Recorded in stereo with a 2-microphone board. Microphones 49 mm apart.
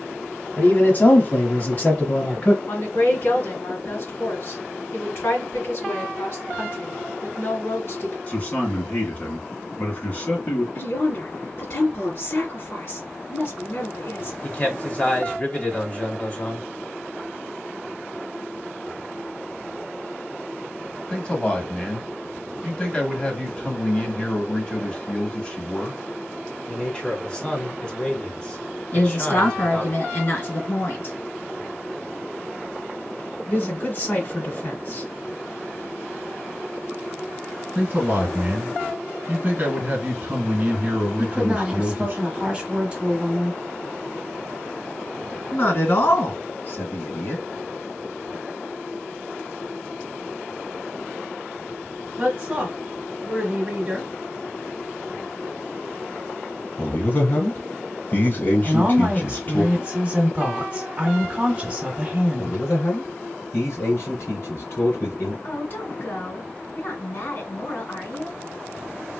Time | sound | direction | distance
0.6 | a man speaking | 40° left (ahead or behind) | 1.2 m
2.7 | a woman speaking | 50° left (ahead or behind) | 2 m
8.3 | a man speaking | 30° left (ahead or behind) | 2 m
10.8 | a woman speaking | 40° left (ahead or behind) | 2 m
14.4 | a man speaking | 35° left (ahead or behind) | 1.8 m
21.1 | a man speaking | 20° left (ahead or behind) | 1.1 m
26.7 | a man speaking | 20° left (ahead or behind) | 1.4 m
28.9 | a woman speaking | 50° left (ahead or behind) | 2 m
33.5 | a man speaking | 35° left (ahead or behind) | 1.7 m
37.8 | a man speaking | 40° right (ahead or behind) | 1.5 m
41.2 | a woman speaking | 20° right (ahead or behind) | 1.2 m
45.5 | a man speaking | 45° left (ahead or behind) | 2 m
52.2 | a woman speaking | 30° right (ahead or behind) | 1.1 m
56.8 | a man speaking | 40° left (ahead or behind) | 1.4 m
58.6 | a woman speaking | 20° right (ahead or behind) | 1.4 m
62.4 | a man speaking | 55° left (ahead or behind) | 2 m
65.4 | a woman speaking | 50° left (ahead or behind) | 2.5 m